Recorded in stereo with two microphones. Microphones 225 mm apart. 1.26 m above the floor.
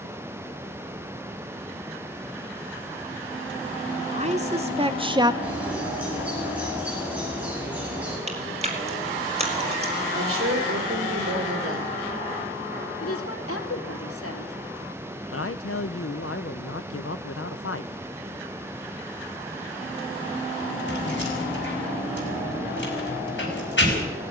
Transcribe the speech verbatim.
I suspect Shop I'm sure it can be more than that. It is what everybody says. But I tell you, I will not give up without a fight.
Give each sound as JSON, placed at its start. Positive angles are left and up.
{"t": 3.9, "sound": "a woman speaking", "side_deg": -30, "distance_m": 3.0}
{"t": 5.4, "sound": "a bird", "side_deg": -5, "distance_m": 7.5}
{"t": 8.3, "sound": "chewing", "side_deg": -30, "distance_m": 4.0}
{"t": 10.1, "sound": "a woman speaking", "side_deg": -70, "distance_m": 4.5}
{"t": 13.0, "sound": "a woman speaking", "side_deg": 85, "distance_m": 2.0}
{"t": 15.3, "sound": "a man speaking", "side_deg": 75, "distance_m": 0.7}
{"t": 20.9, "sound": "keys jangling", "side_deg": 55, "distance_m": 5.5}